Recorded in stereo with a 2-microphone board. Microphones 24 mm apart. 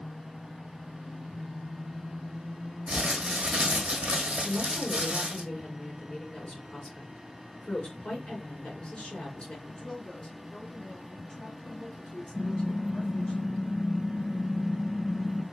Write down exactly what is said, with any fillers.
Much later, after we had made the meeting that was a prospect, for it was quite evident that Missus Shabb was making drill goes and held the man and trapped the multitudes in the refuge.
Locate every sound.
2.9 s crumpling: 80° right, 1.3 m
4.4 s a woman speaking: 60° left (ahead or behind), 3 m
9.7 s a woman speaking: 45° left (ahead or behind), 2 m
12.3 s typing on a keyboard: 60° left (ahead or behind), 1.9 m